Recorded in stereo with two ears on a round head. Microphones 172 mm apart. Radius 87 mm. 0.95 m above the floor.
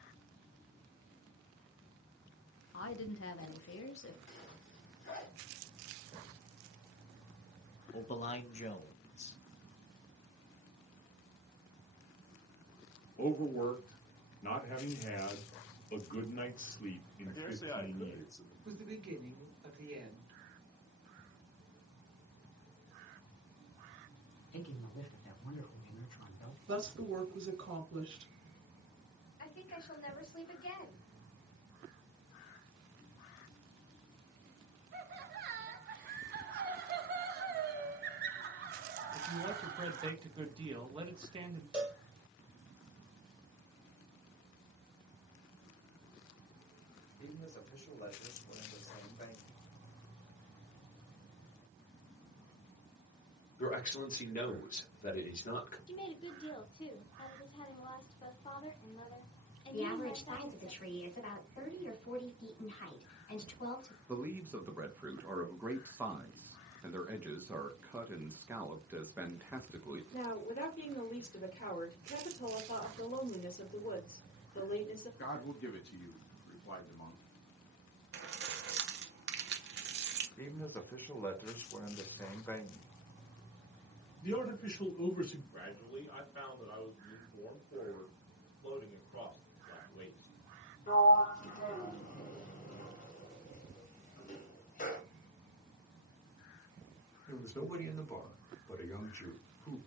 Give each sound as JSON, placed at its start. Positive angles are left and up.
{"t": 2.7, "sound": "a woman speaking", "side_deg": 70, "distance_m": 0.6}
{"t": 4.3, "sound": "a zipper", "side_deg": 70, "distance_m": 1.6}
{"t": 7.9, "sound": "a man speaking", "side_deg": 35, "distance_m": 0.5}
{"t": 13.2, "sound": "a man speaking", "side_deg": 45, "distance_m": 0.8}
{"t": 17.3, "sound": "a man speaking", "side_deg": 20, "distance_m": 0.6}
{"t": 18.6, "sound": "a woman speaking", "side_deg": -60, "distance_m": 1.2}
{"t": 24.5, "sound": "a man speaking", "side_deg": 75, "distance_m": 1.8}
{"t": 26.7, "sound": "a woman speaking", "side_deg": -75, "distance_m": 1.2}
{"t": 29.4, "sound": "a woman speaking", "side_deg": 45, "distance_m": 2.5}
{"t": 34.9, "sound": "laughter", "side_deg": -55, "distance_m": 0.6}
{"t": 39.1, "sound": "a man speaking", "side_deg": -25, "distance_m": 0.7}
{"t": 41.7, "sound": "a cowbell", "side_deg": -5, "distance_m": 0.6}
{"t": 47.2, "sound": "a man speaking", "side_deg": 35, "distance_m": 2.0}
{"t": 53.6, "sound": "a man speaking", "side_deg": 45, "distance_m": 1.1}
{"t": 55.9, "sound": "a woman speaking", "side_deg": 30, "distance_m": 0.6}
{"t": 59.7, "sound": "a woman speaking", "side_deg": 45, "distance_m": 2.5}
{"t": 64.1, "sound": "a man speaking", "side_deg": -10, "distance_m": 0.6}
{"t": 70.1, "sound": "a woman speaking", "side_deg": 40, "distance_m": 2.5}
{"t": 75.2, "sound": "a man speaking", "side_deg": 55, "distance_m": 0.7}
{"t": 78.1, "sound": "keys jangling", "side_deg": -60, "distance_m": 0.6}
{"t": 80.4, "sound": "a man speaking", "side_deg": 10, "distance_m": 0.8}
{"t": 84.2, "sound": "a man speaking", "side_deg": 45, "distance_m": 1.6}
{"t": 85.5, "sound": "a man speaking", "side_deg": 60, "distance_m": 2.5}
{"t": 90.9, "sound": "a sliding door", "side_deg": 45, "distance_m": 0.8}
{"t": 97.3, "sound": "a man speaking", "side_deg": 15, "distance_m": 1.2}